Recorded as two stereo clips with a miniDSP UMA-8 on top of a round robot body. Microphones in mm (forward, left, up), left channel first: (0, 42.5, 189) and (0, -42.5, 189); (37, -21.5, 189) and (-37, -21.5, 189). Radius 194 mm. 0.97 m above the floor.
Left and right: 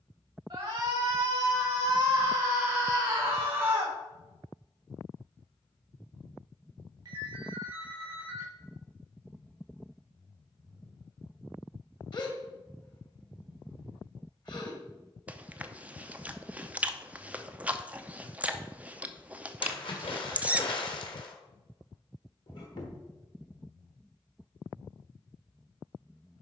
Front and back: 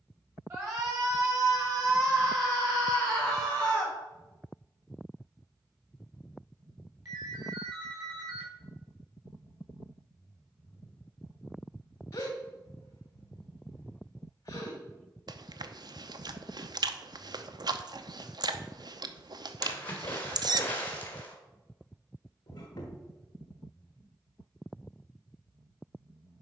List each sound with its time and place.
0.5 s a shout: 135° right, 4.5 m; by 3.9 s 155° right, 5.5 m
7.0 s a ringtone: 145° right, 3.5 m
12.1 s a gasp: 50° left, 1.5 m
15.3 s chewing: 160° right, 0.8 m
19.6 s a splash: 65° left, 1.8 m
22.5 s a squeak: 50° left, 0.7 m